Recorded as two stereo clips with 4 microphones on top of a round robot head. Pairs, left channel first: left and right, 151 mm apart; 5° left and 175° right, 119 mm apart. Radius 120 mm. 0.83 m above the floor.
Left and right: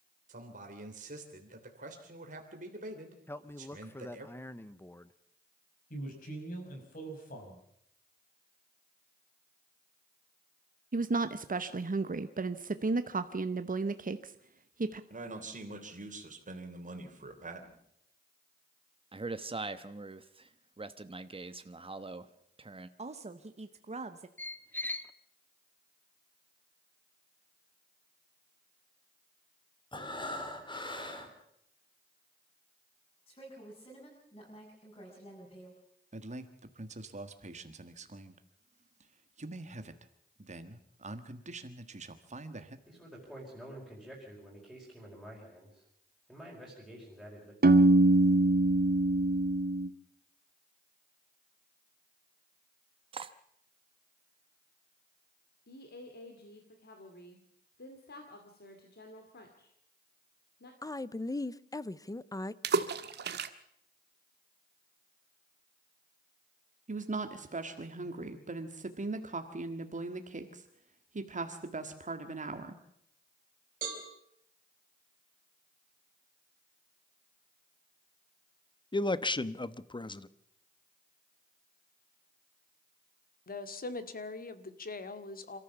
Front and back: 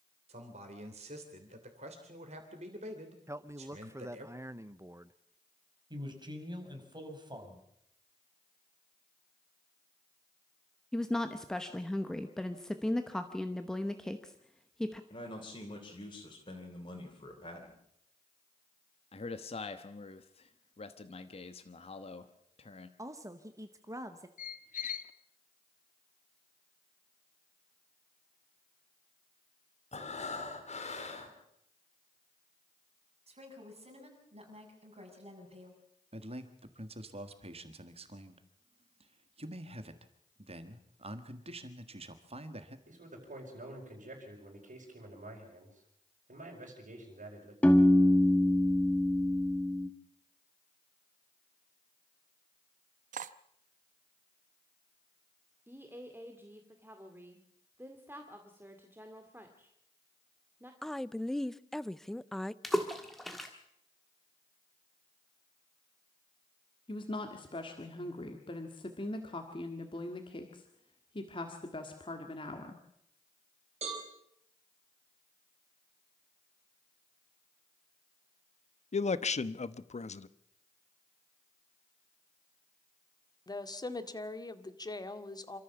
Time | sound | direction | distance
0.3 | a man speaking | 135° right | 3 m
3.3 | a man speaking | 150° left | 1.0 m
5.9 | a man speaking | 130° left | 5.5 m
10.9 | a woman speaking | 80° right | 1.0 m
15.1 | a man speaking | 50° right | 3 m
19.1 | a man speaking | 35° right | 1.1 m
23.0 | a woman speaking | 120° right | 1.0 m
24.4 | a squeak | 10° left | 1.1 m
29.9 | breathing | 30° left | 3.5 m
33.3 | a woman speaking | 150° left | 7 m
36.1 | a man speaking | 135° right | 1.6 m
42.9 | a man speaking | straight behind | 5 m
47.6 | a piano | 75° right | 1.4 m
53.1 | cutlery clinking | 150° right | 0.6 m
55.7 | a woman speaking | 115° left | 2.5 m
60.8 | a woman speaking | 90° left | 0.7 m
62.6 | a splash | 85° right | 1.3 m
66.9 | a woman speaking | 50° right | 1.6 m
73.8 | a cowbell | 130° right | 4 m
78.9 | a man speaking | 30° left | 1.0 m
83.5 | a woman speaking | 65° left | 1.9 m